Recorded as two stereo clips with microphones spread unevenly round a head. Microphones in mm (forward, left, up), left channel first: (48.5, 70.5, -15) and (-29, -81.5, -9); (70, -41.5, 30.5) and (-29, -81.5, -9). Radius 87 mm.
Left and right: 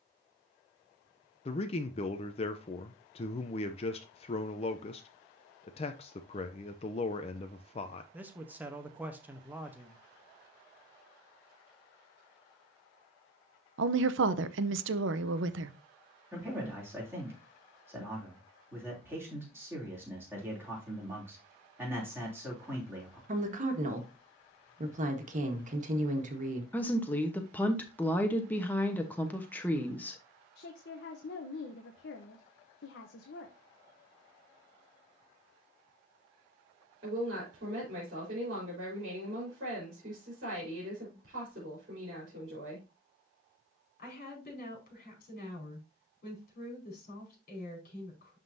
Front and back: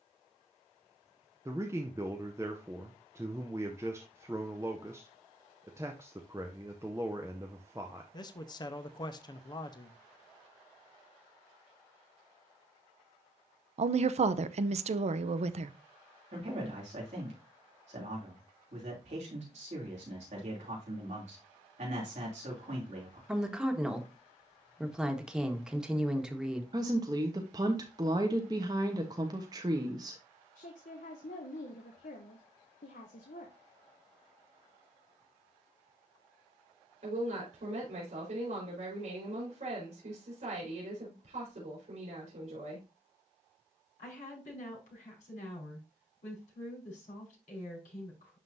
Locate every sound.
1.4 s a man speaking: 120° left, 0.5 m
8.1 s a man speaking: 35° right, 0.9 m
13.8 s a woman speaking: 130° right, 0.7 m
16.3 s a man speaking: 165° left, 3 m
23.3 s a woman speaking: 70° right, 1.4 m
26.7 s a woman speaking: 145° left, 1.0 m
30.6 s a woman speaking: 35° left, 0.9 m
37.0 s a woman speaking: 160° right, 4 m
44.0 s a woman speaking: 20° left, 4.5 m